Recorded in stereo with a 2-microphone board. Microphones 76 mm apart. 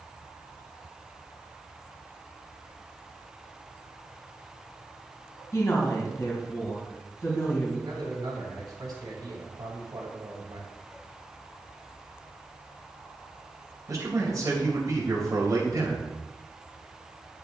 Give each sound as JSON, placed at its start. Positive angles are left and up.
{"t": 5.5, "sound": "a woman speaking", "side_deg": 35, "distance_m": 3.0}
{"t": 7.8, "sound": "a man speaking", "side_deg": -65, "distance_m": 3.5}
{"t": 13.9, "sound": "a man speaking", "side_deg": -45, "distance_m": 3.0}